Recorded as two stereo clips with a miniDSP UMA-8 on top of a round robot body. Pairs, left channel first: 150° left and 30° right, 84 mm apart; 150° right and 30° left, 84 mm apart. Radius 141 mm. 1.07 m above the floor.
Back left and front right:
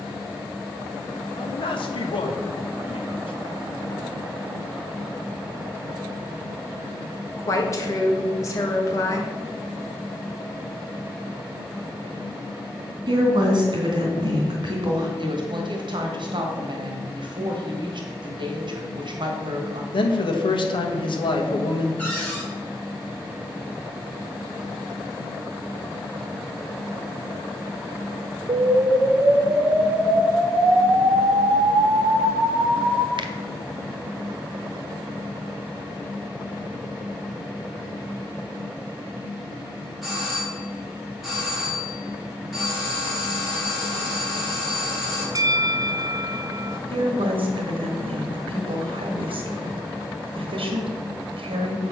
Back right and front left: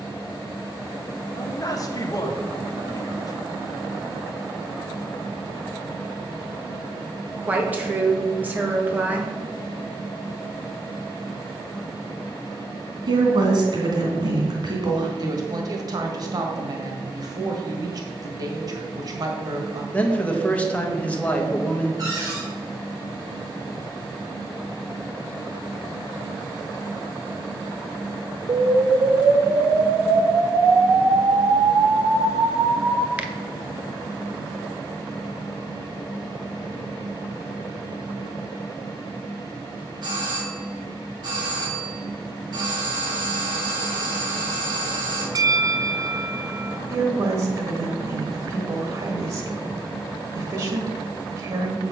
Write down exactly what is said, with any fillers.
Nasty one. Quite true, was her reply. Here was evidently the people. There was plenty of time to stop the man before he reached the danger, which might lurk on. Then for the first time in his life, a woman There was evidently people highly skilled, efficient, caring,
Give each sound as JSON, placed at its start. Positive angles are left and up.
{"t": 1.4, "sound": "a man speaking", "azimuth_deg": 165, "distance_m": 1.3}
{"t": 7.4, "sound": "a woman speaking", "azimuth_deg": 100, "distance_m": 1.9}
{"t": 13.1, "sound": "a woman speaking", "azimuth_deg": 0, "distance_m": 3.0}
{"t": 15.2, "sound": "a woman speaking", "azimuth_deg": -10, "distance_m": 1.8}
{"t": 19.9, "sound": "a man speaking", "azimuth_deg": 135, "distance_m": 1.5}
{"t": 22.0, "sound": "a cupboard door", "azimuth_deg": 75, "distance_m": 3.5}
{"t": 28.5, "sound": "an explosion", "azimuth_deg": -10, "distance_m": 1.5}
{"t": 33.2, "sound": "a finger snap", "azimuth_deg": -45, "distance_m": 1.0}
{"t": 40.0, "sound": "a doorbell", "azimuth_deg": 60, "distance_m": 3.5}
{"t": 45.4, "sound": "a bell", "azimuth_deg": 5, "distance_m": 0.8}
{"t": 46.9, "sound": "a woman speaking", "azimuth_deg": -20, "distance_m": 1.4}